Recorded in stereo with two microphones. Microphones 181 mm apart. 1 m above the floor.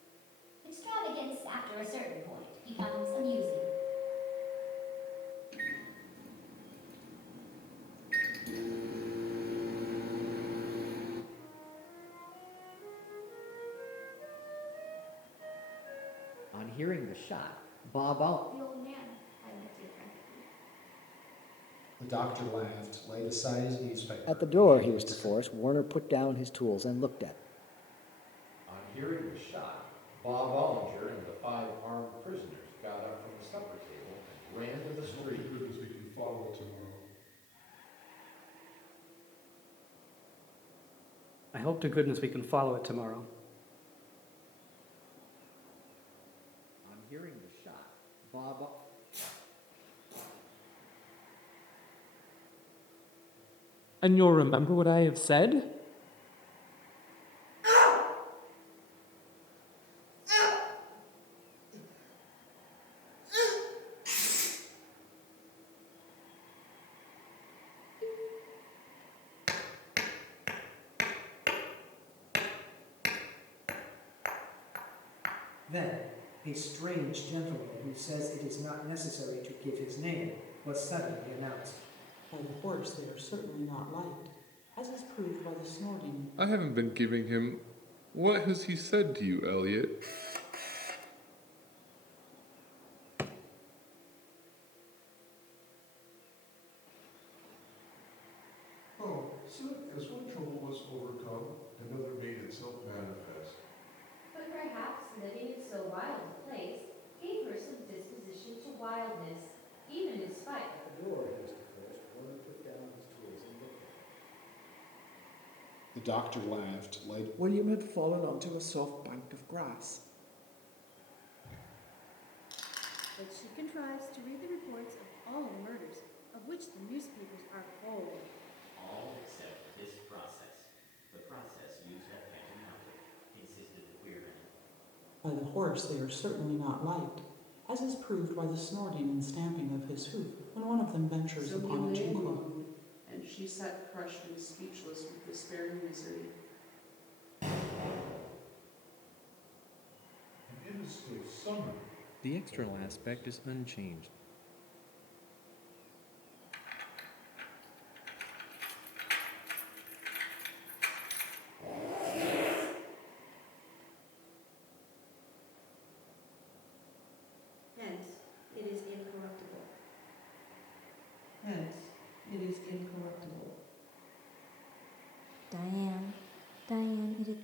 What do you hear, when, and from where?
0.6 s a woman speaking: 25° right (ahead or behind), 7.5 m
2.8 s a guitar: 35° right (ahead or behind), 1.2 m
5.5 s a microwave: 60° right (ahead or behind), 1.8 m
11.3 s a flute: 30° left (ahead or behind), 8.5 m
16.5 s a man speaking: 45° left (ahead or behind), 0.9 m
18.5 s a woman speaking: centre (ahead or behind), 9 m
22.0 s a man speaking: 15° left (ahead or behind), 4.5 m
24.3 s a man speaking: 35° left (ahead or behind), 0.5 m
28.7 s a man speaking: 40° right (ahead or behind), 6 m
35.0 s a man speaking: 75° left (ahead or behind), 6.5 m
41.5 s a man speaking: 10° right (ahead or behind), 1.2 m
46.8 s a man speaking: 65° right (ahead or behind), 1.2 m
48.8 s tearing paper: 75° right (ahead or behind), 6 m
54.0 s a woman speaking: 25° left (ahead or behind), 0.6 m
57.6 s a shout: 85° right, 3 m
64.0 s writing: 60° right (ahead or behind), 9 m
68.0 s a cowbell: 50° left (ahead or behind), 3 m
69.5 s hammering: 70° right (ahead or behind), 2.5 m
75.7 s a man speaking: 35° right (ahead or behind), 5.5 m
82.3 s a woman speaking: 35° left (ahead or behind), 3 m
86.4 s a man speaking: 70° right (ahead or behind), 0.8 m
90.0 s a camera shutter: 55° right (ahead or behind), 1.3 m
93.2 s a drawer: 10° right (ahead or behind), 0.8 m
99.0 s a man speaking: 35° left (ahead or behind), 8.5 m
104.3 s a woman speaking: 5° left (ahead or behind), 7 m
110.7 s a man speaking: 80° left, 4 m
116.0 s a man speaking: 40° left (ahead or behind), 2 m
117.4 s a woman speaking: 60° right (ahead or behind), 1.3 m
121.5 s ticking: 25° left (ahead or behind), 3.5 m
123.2 s a woman speaking: 75° left (ahead or behind), 2 m
128.8 s a man speaking: 20° right (ahead or behind), 8.5 m
135.2 s a woman speaking: 35° right (ahead or behind), 3 m
141.4 s a woman speaking: 5° left (ahead or behind), 8 m
147.4 s an explosion: 45° right (ahead or behind), 3.5 m
150.5 s a man speaking: 65° right (ahead or behind), 5.5 m
152.2 s a man speaking: 60° left (ahead or behind), 0.8 m
156.5 s keys jangling: 65° left (ahead or behind), 1.7 m
161.6 s a zipper: 55° right (ahead or behind), 6 m
167.8 s a woman speaking: 80° right, 3.5 m
171.4 s a woman speaking: 65° left (ahead or behind), 6 m
175.5 s a woman speaking: 20° right (ahead or behind), 1.3 m